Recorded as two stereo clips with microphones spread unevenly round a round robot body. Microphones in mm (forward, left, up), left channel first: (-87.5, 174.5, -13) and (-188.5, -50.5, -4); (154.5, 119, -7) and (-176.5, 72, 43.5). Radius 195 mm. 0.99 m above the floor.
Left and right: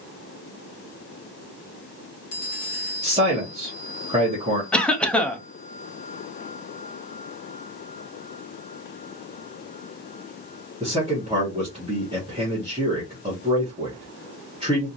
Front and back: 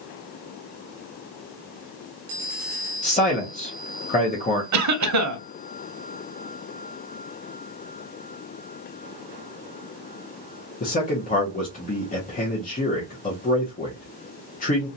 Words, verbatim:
Silence, cried the court. The second part was to be a panegyric of Braithwaite, treating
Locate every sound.
3.0 s a man speaking: 45° right, 0.6 m
4.7 s a cough: 150° left, 0.8 m
10.8 s a man speaking: 45° right, 0.5 m